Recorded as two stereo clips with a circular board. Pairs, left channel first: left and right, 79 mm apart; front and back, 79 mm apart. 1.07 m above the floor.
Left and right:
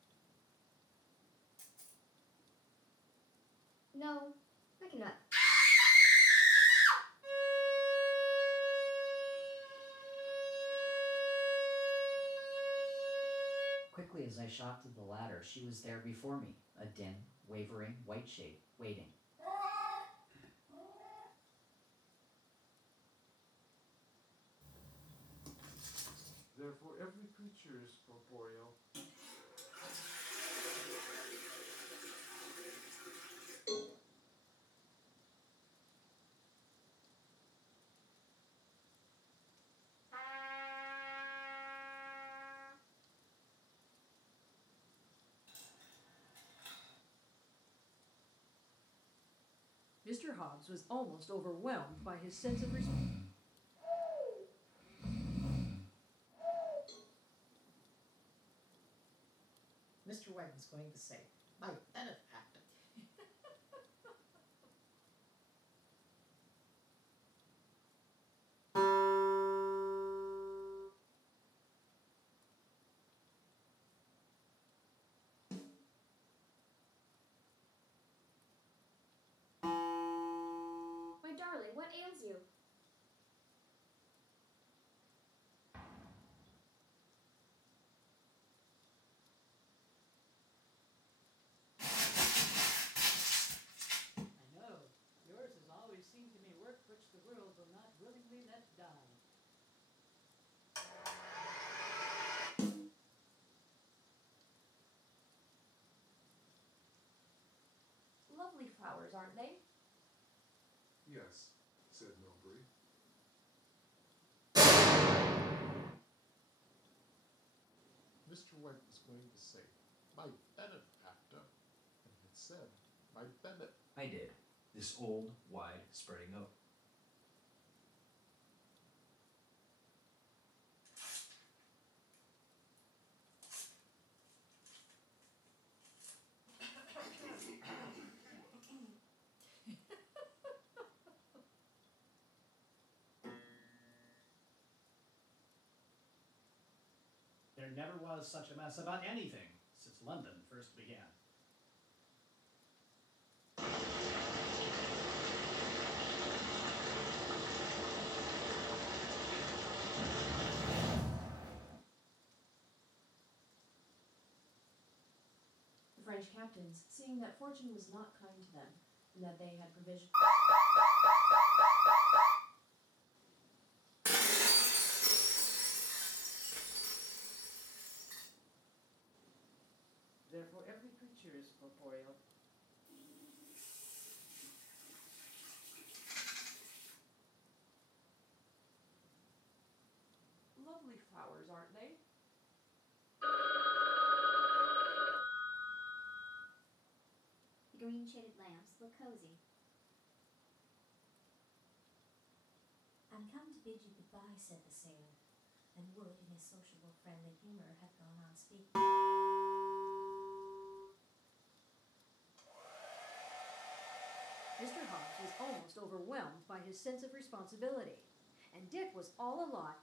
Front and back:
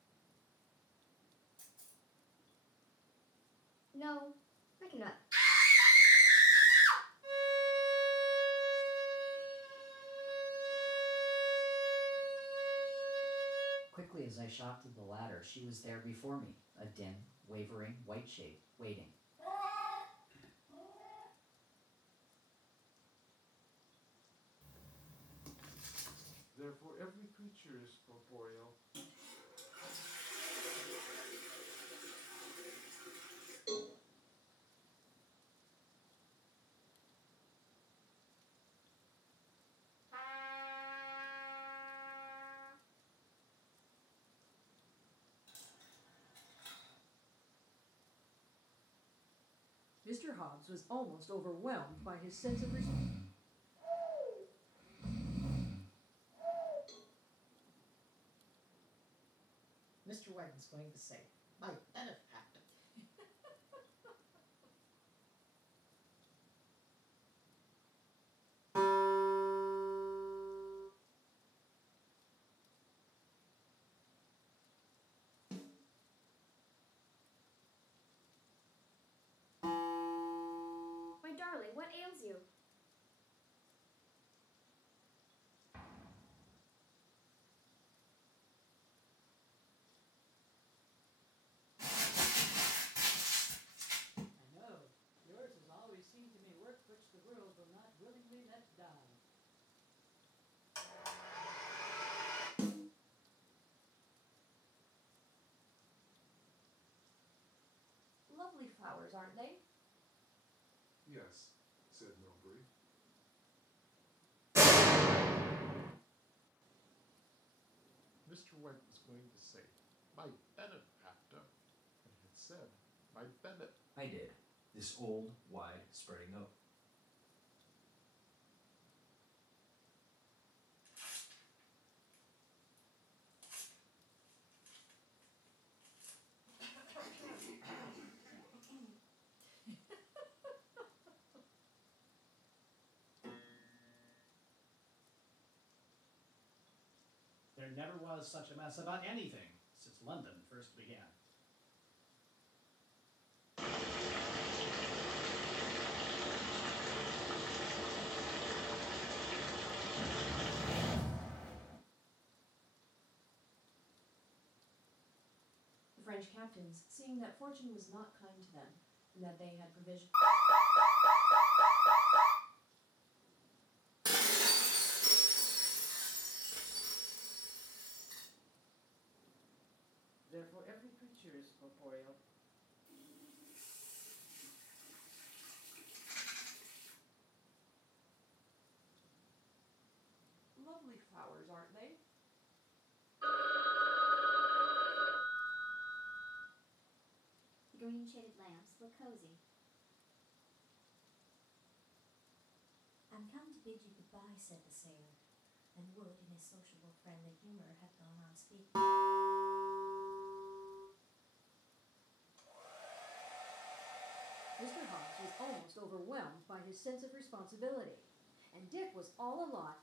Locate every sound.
1.6 s a camera shutter: 175° left, 1.6 m
3.9 s a woman speaking: 55° left, 1.0 m
5.3 s a scream: 150° left, 1.7 m
7.2 s a violin: 155° right, 0.8 m
13.9 s a man speaking: straight behind, 1.3 m
19.4 s a cat meowing: 50° right, 0.7 m
24.6 s writing: 105° right, 0.5 m
26.5 s a man speaking: 70° left, 0.8 m
28.9 s a toilet flushing: straight behind, 1.5 m
33.7 s a cowbell: 145° left, 0.8 m
40.1 s a trumpet: 140° left, 1.3 m
45.5 s a dropped coin: 40° right, 0.8 m
50.0 s a woman speaking: 175° right, 0.5 m
51.9 s snoring: straight behind, 1.0 m
56.9 s a cowbell: 95° left, 0.7 m
60.0 s a man speaking: 175° left, 1.3 m
62.7 s a giggle: 170° left, 1.6 m
68.8 s a guitar: 125° left, 1.3 m
75.5 s a snare drum: 120° left, 0.7 m
79.6 s a guitar: 175° right, 1.3 m
81.2 s a woman speaking: 65° right, 0.5 m
85.7 s an explosion: 145° right, 0.7 m
91.8 s crumpling: 170° left, 1.3 m
94.4 s a man speaking: straight behind, 0.8 m
100.8 s a blender: 50° left, 0.9 m
102.6 s a snare drum: 130° left, 0.7 m
108.3 s a woman speaking: 160° right, 0.9 m
111.0 s a man speaking: 145° left, 1.3 m
114.5 s a door slam: 125° right, 0.6 m
118.3 s a man speaking: 110° left, 0.5 m
124.0 s a man speaking: 165° left, 1.0 m
130.8 s tearing paper: 120° right, 0.7 m
136.5 s throat clearing: 170° right, 1.2 m
139.4 s a giggle: 170° right, 0.9 m
143.2 s a piano: 125° left, 1.1 m
147.6 s a man speaking: 175° left, 1.7 m
153.6 s boiling: 85° right, 0.7 m
160.0 s a whoosh: 75° right, 0.7 m
166.0 s a woman speaking: 120° left, 1.1 m
170.1 s an alarm: 45° right, 0.5 m
174.1 s dishes clattering: 150° right, 0.6 m
180.3 s a man speaking: 145° left, 0.8 m
182.8 s a running tap: 80° left, 0.9 m
185.9 s a rattle: 15° left, 0.9 m
190.6 s a woman speaking: 165° left, 0.7 m
193.2 s a phone ringing: 150° left, 1.5 m
197.7 s a woman speaking: 125° left, 1.7 m
203.1 s a woman speaking: straight behind, 1.9 m
208.8 s a guitar: 175° right, 0.5 m
212.4 s a hair dryer: 165° left, 1.6 m
214.6 s a woman speaking: straight behind, 0.5 m